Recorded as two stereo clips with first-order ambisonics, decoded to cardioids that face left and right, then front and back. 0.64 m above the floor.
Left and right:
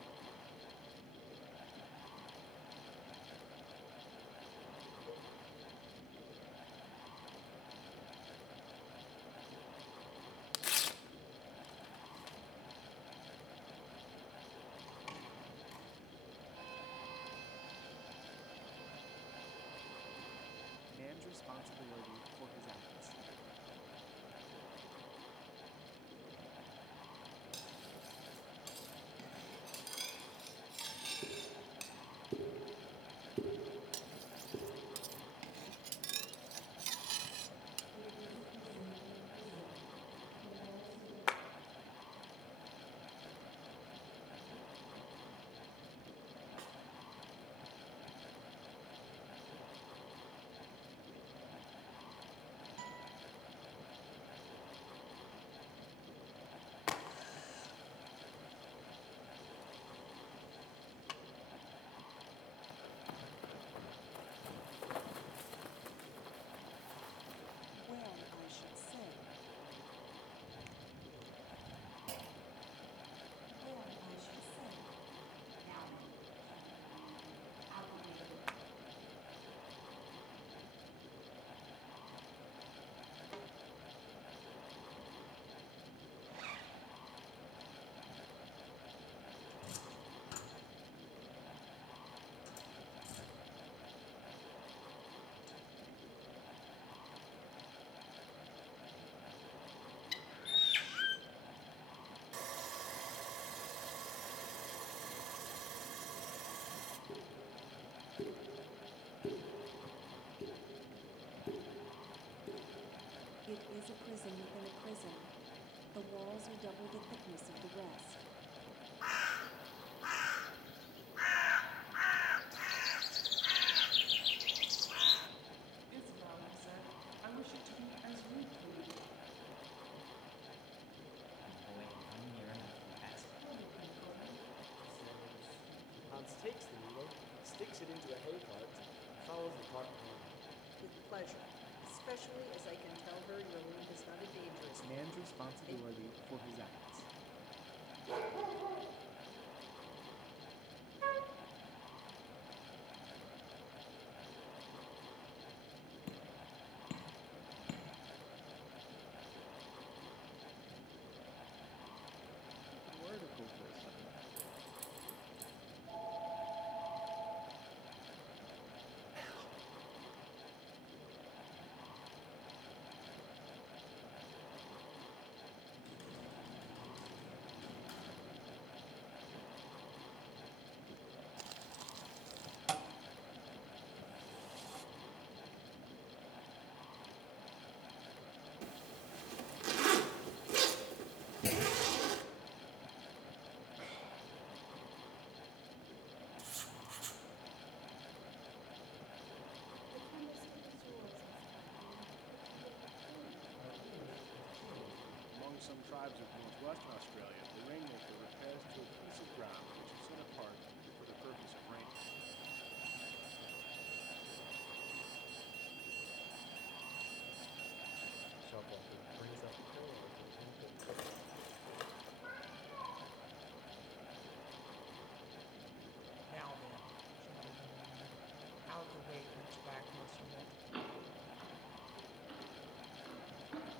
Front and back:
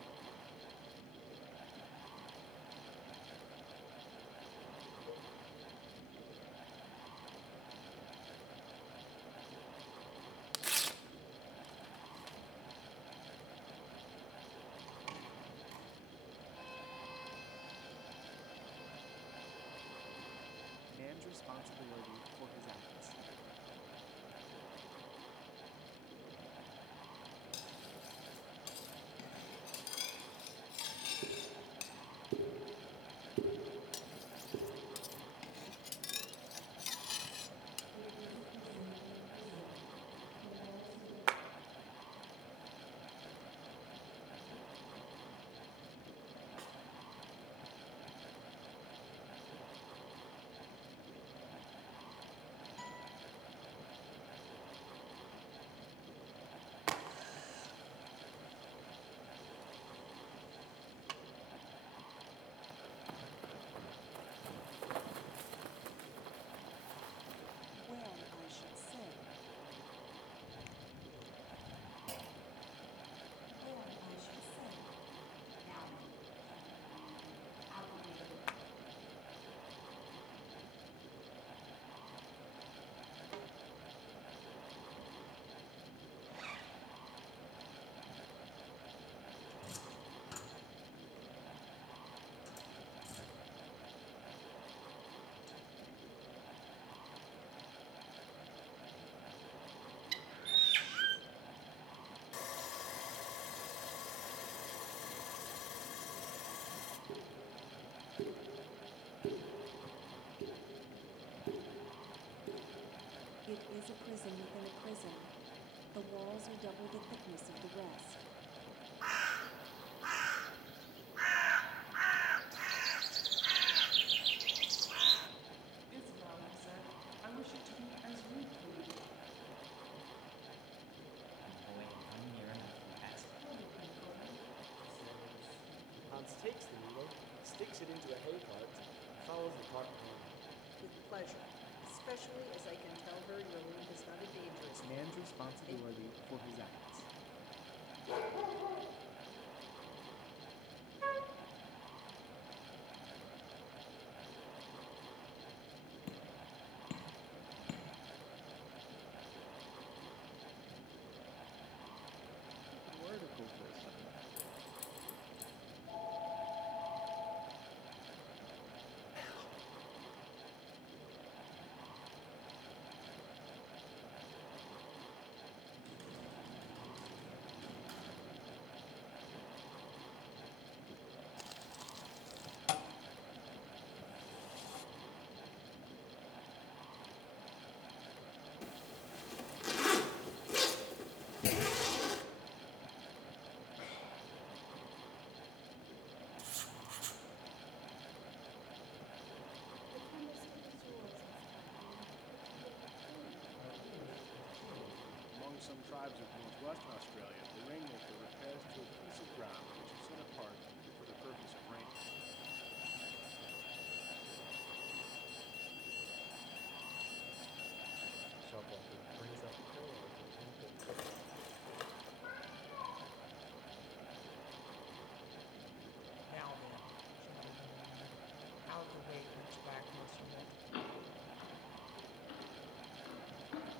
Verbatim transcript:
Man's responsibility for his acts. It is a prison within a prison. The walls are double the thickness of the rest. Isabel, I said, I wish it to be as you please. Boy, I'm near enough for that. Hans takes the needle, sticks it into a hay cart, and follows the cart home. With pleasure. Especially as I can tell her your wound is not a dangerous one. Man's responsibility for his acts. Vertical for a second. Some tribes of northwestern Australia, the rainmaker repairs to a piece of ground which is set apart for the purpose of rain. Shopwalker brings up the pillow to temple. Now then, out of the way, reach back most of it.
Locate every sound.
5.1 s a cowbell: 25° left, 1.7 m
10.5 s tearing paper: 100° left, 0.9 m
14.9 s a door slam: 160° left, 5 m
16.5 s a violin: 80° right, 3 m
20.9 s a man speaking: 160° right, 0.8 m
27.5 s cutlery clinking: 5° right, 4.5 m
31.2 s a pop: 165° right, 8 m
33.9 s cutlery clinking: 65° right, 0.7 m
37.9 s a woman speaking: 175° left, 7 m
41.3 s a clap: 145° left, 1.2 m
46.6 s a snare drum: 120° right, 4 m
52.8 s a guitar: 85° right, 5 m
56.9 s a crack: 140° left, 1.3 m
62.7 s running footsteps: 105° left, 3.5 m; by 67.6 s 170° right, 3.5 m
67.8 s a woman speaking: 90° left, 1.1 m
70.4 s footsteps: 25° left, 1.0 m; by 72.0 s 35° right, 1.4 m
72.1 s a clunk: 110° right, 1.4 m
73.5 s a woman speaking: 15° left, 6 m
75.6 s a woman speaking: 80° right, 5.5 m
78.5 s a clap: 5° right, 0.8 m
83.3 s a snare drum: 175° right, 1.1 m
86.3 s a zipper: 110° right, 0.9 m
89.5 s a cupboard door: 75° left, 2 m
100.1 s a bird: 150° left, 0.9 m
102.3 s sawing: 40° right, 1.5 m
107.1 s a pop: 160° left, 6.5 m
113.5 s a woman speaking: 155° right, 1.4 m
119.0 s a bird: 130° left, 0.9 m
125.9 s a woman speaking: 105° right, 5 m
128.9 s a clap: 155° right, 8 m
131.4 s a man speaking: 160° left, 4 m
133.4 s a man speaking: 65° left, 7.5 m
136.1 s a man speaking: 155° left, 1.6 m
140.8 s a woman speaking: 45° left, 1.9 m
144.8 s a man speaking: 20° right, 0.8 m
148.1 s a dog barking: 20° right, 6.5 m
151.0 s a flute: 110° right, 0.9 m
156.1 s hammering: 45° left, 4 m
162.7 s a man speaking: straight behind, 0.8 m
164.4 s keys jangling: 35° right, 2 m
165.7 s a phone ringing: 10° right, 6.5 m
169.2 s whispering: 20° right, 0.9 m
175.7 s typing on a keyboard: 130° left, 6.5 m
181.4 s crumpling: 85° right, 1.1 m
182.7 s a thud: 20° right, 1.1 m
188.6 s a zipper: 70° right, 1.9 m
191.4 s a clunk: 20° left, 2.5 m
193.8 s breathing: 10° right, 8.5 m
196.4 s writing: 155° right, 2.5 m
199.9 s a woman speaking: 135° right, 3 m
203.6 s a man speaking: 40° left, 4 m
205.3 s a man speaking: 85° right, 1.1 m
211.9 s an alarm: 50° right, 4 m
218.4 s a man speaking: 90° left, 1.8 m
220.8 s a rattle: 50° left, 2.5 m
222.2 s a cat meowing: 15° left, 8 m
226.3 s a woman speaking: 5° right, 2.5 m
230.7 s a door slam: 10° right, 5.5 m